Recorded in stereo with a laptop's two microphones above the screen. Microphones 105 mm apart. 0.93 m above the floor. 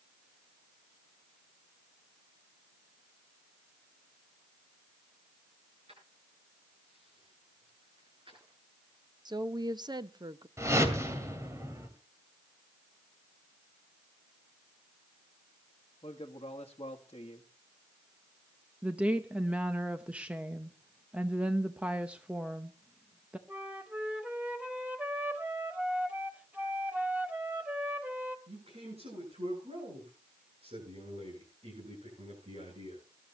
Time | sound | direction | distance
5.9 | keys jangling | 70° right (ahead or behind) | 9.5 m
9.2 | a woman speaking | 40° right (ahead or behind) | 0.9 m
10.6 | a whoosh | 30° right (ahead or behind) | 2 m
16.0 | a man speaking | 60° left (ahead or behind) | 1.3 m
18.8 | a woman speaking | 10° right (ahead or behind) | 0.7 m
23.5 | a flute | 15° right (ahead or behind) | 2 m
28.5 | a man speaking | 70° right (ahead or behind) | 8.5 m